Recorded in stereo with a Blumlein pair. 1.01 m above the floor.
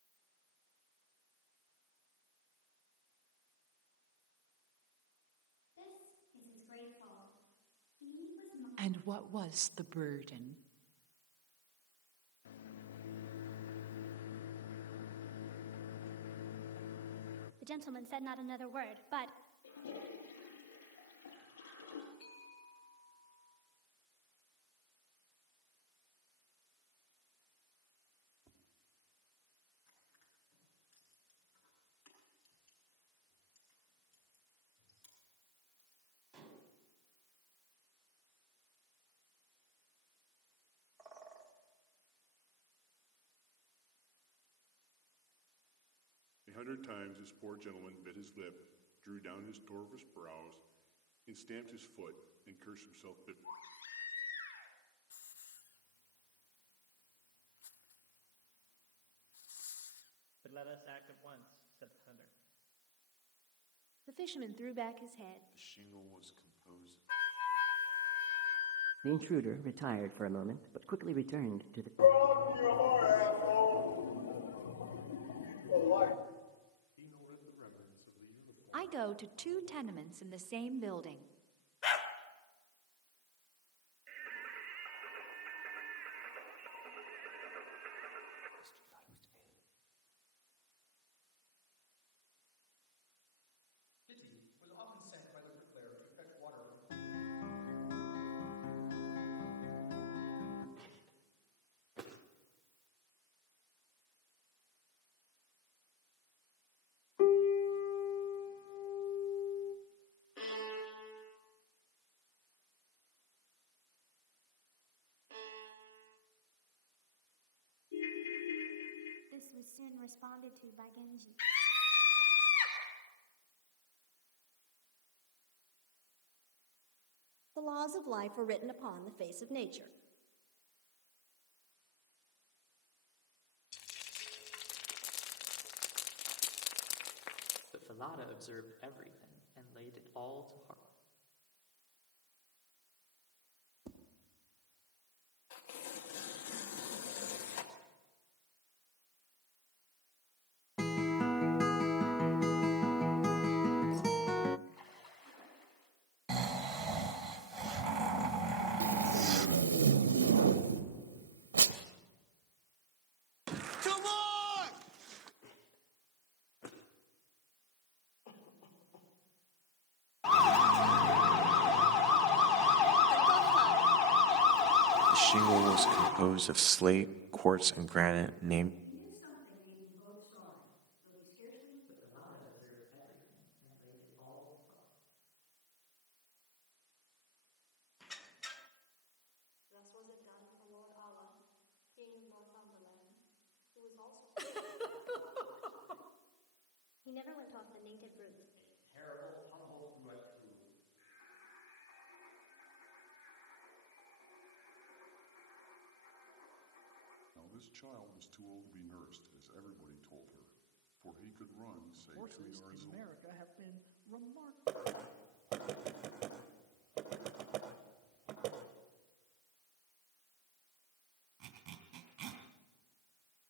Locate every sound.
5.8 s a woman speaking: 65° left, 8.5 m
8.8 s a woman speaking: 45° right, 0.7 m
12.4 s a microwave: 60° left, 0.5 m
17.6 s a woman speaking: 35° right, 0.9 m
19.6 s a toilet flushing: 65° left, 4 m
22.1 s a bell: 35° left, 8.5 m
28.5 s tapping: 20° right, 2.5 m
29.9 s crushing: 30° left, 9 m
36.3 s dishes clattering: 10° right, 4.5 m
41.0 s a bird: 5° right, 3 m
46.5 s a man speaking: 25° right, 1.6 m
53.4 s a baby crying: 70° left, 3 m
55.1 s a hiss: 65° left, 1.0 m
60.4 s a man speaking: 45° right, 1.1 m
64.1 s a woman speaking: 30° right, 1.0 m
65.5 s a man speaking: 15° left, 2 m
67.1 s a flute: 55° left, 2 m
69.0 s a man speaking: 30° right, 0.6 m
72.0 s a shout: 60° left, 1.6 m
77.0 s a man speaking: 70° left, 2.5 m
78.7 s a woman speaking: 30° right, 0.9 m
81.8 s a dog barking: 30° left, 1.6 m
84.1 s singing: 25° right, 6 m
88.6 s whispering: 10° right, 1.2 m
94.1 s a man speaking: 60° left, 5.5 m
96.9 s a guitar: 55° left, 1.3 m
100.8 s footsteps: straight ahead, 5.5 m
107.2 s a piano: 45° left, 1.8 m
110.4 s a violin: 25° left, 7 m
115.3 s a violin: 55° right, 1.1 m
117.9 s a ringtone: 60° left, 1.3 m
119.3 s a woman speaking: 60° right, 1.2 m
121.4 s a scream: 50° left, 4 m
127.6 s a woman speaking: 45° right, 1.0 m
133.7 s frying: 40° left, 1.0 m
137.7 s a man speaking: 10° left, 2.5 m
143.9 s tapping: 15° right, 1.6 m
145.5 s tearing paper: 45° left, 1.6 m
150.8 s a guitar: 5° left, 0.6 m
154.7 s a splash: 20° left, 4 m
156.3 s snoring: 15° right, 2.5 m
158.8 s tape being pulled: 65° right, 0.8 m
163.5 s a shout: 30° right, 0.8 m
165.4 s footsteps: 25° left, 3 m
168.3 s a cough: 45° left, 4 m
170.2 s a siren: 25° left, 2.5 m
175.1 s a man speaking: 30° right, 0.6 m
178.8 s a woman speaking: 65° left, 9 m
181.9 s a man speaking: 40° left, 9.5 m
188.0 s a squeak: straight ahead, 1.0 m
189.7 s a woman speaking: 50° left, 5 m
194.4 s a giggle: 5° left, 1.9 m
197.1 s a woman speaking: 45° left, 2.5 m
198.6 s a man speaking: 55° left, 9 m
201.0 s singing: 55° left, 8.5 m
207.3 s a man speaking: 30° right, 2 m
212.0 s a man speaking: 55° right, 1.2 m
214.7 s knocking: 35° right, 3.5 m
221.4 s a zipper: 30° right, 2.5 m